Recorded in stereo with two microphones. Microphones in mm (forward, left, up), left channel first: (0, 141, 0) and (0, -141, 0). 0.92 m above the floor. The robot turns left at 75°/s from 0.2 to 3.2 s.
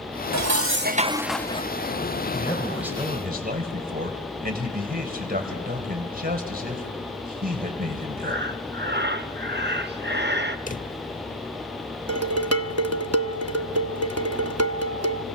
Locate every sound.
0.3 s dishes clattering: 105° right, 0.5 m; by 1.7 s 150° left, 0.5 m
2.3 s a man speaking: 35° left, 4 m; by 8.5 s 30° right, 4 m
8.2 s breathing: 40° right (ahead or behind), 0.9 m
10.7 s a drawer: 30° left (ahead or behind), 0.7 m
12.1 s dishes clattering: 60° right (ahead or behind), 1.1 m